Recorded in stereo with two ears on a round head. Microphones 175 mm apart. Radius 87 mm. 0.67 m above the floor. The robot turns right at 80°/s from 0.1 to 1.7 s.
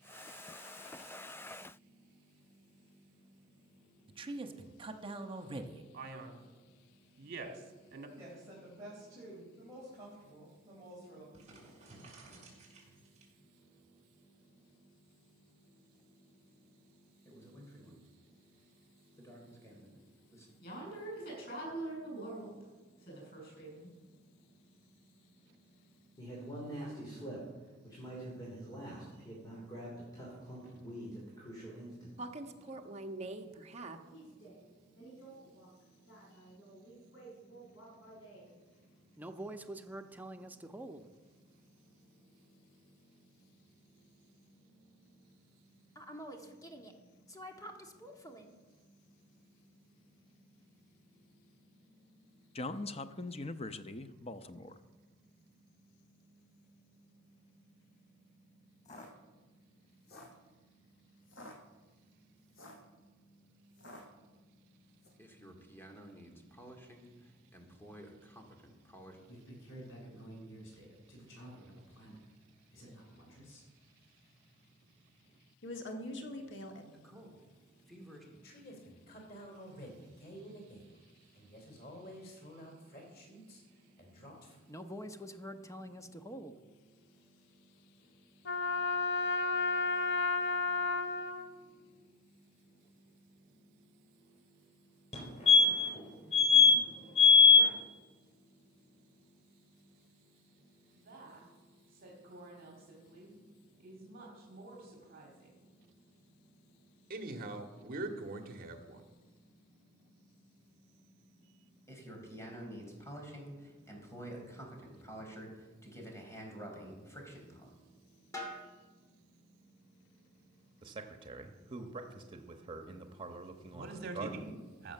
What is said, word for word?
The tree has been cut down already. I, uh, yes, and the... Yes, and the best too. The most comfortable, the most relaxing. It was a wintry wood. The darkness gambit. Yonder is a traveler in the world, said the first raven. He had one nasty slip, which might have been his last if he had not grabbed a tough clump of weeds at the crucial instant. Hawkins' port wine may, perhaps. He's dead, and he don't walk. That I know. These ways won't walk by day. No voice was heard telling us to hold. I'm always forgetting it, so I popped a spoonful in. Johns Hopkins University, Baltimore. If your piano needs polishing, employ a competent polisher. We've been carried back a million years, David, to the childhood of the planet. Is it not wondrous? He was unusually pale and the cold, feverish. The tree has been cut down already, again and again, and yet has always thrown out fresh shoots and dropped. No voice was heard telling us to hold. Much more surprising. Anyhow, we're going to have one. If your piano needs polishing, employ a competent polisher to give it a hand-rubbing friction polish. The secretary, who breakfasted with her in the parlor looking on. What is there to eat?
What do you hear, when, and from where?
4.1 s a man speaking: 25° right (ahead or behind), 1.0 m
5.9 s a man speaking: 55° right (ahead or behind), 1.8 m
8.2 s a woman speaking: 20° right (ahead or behind), 4 m
11.3 s crumpling: 35° right (ahead or behind), 5.5 m
17.2 s a man speaking: 15° left (ahead or behind), 3.5 m
20.6 s a woman speaking: 50° left (ahead or behind), 6.5 m
26.2 s a man speaking: 20° left (ahead or behind), 3 m
32.2 s a woman speaking: 35° right (ahead or behind), 1.1 m
34.1 s a woman speaking: 80° left, 5.5 m
39.2 s a man speaking: 10° right (ahead or behind), 0.6 m
46.0 s a woman speaking: 20° left (ahead or behind), 1.4 m
52.5 s a man speaking: 30° left (ahead or behind), 0.5 m
58.9 s footsteps: 35° left (ahead or behind), 3 m; by 65.1 s 55° left (ahead or behind), 3.5 m
65.2 s a man speaking: 10° left (ahead or behind), 1.7 m
69.3 s a man speaking: 65° left (ahead or behind), 7 m
75.6 s a woman speaking: 65° left (ahead or behind), 1.4 m
76.9 s a man speaking: centre (ahead or behind), 1.9 m
78.3 s a man speaking: 50° left (ahead or behind), 3 m
84.7 s a man speaking: 15° left (ahead or behind), 0.7 m
88.5 s a trumpet: 65° left (ahead or behind), 0.8 m
95.1 s a fire alarm: 35° left (ahead or behind), 5 m
100.9 s a woman speaking: 50° right (ahead or behind), 2 m
107.1 s a man speaking: 50° right (ahead or behind), 1.5 m
111.9 s a man speaking: 15° left (ahead or behind), 3 m
118.3 s a snare drum: 15° left (ahead or behind), 2.5 m
120.8 s a man speaking: 25° right (ahead or behind), 0.9 m
123.7 s a man speaking: 55° right (ahead or behind), 1.8 m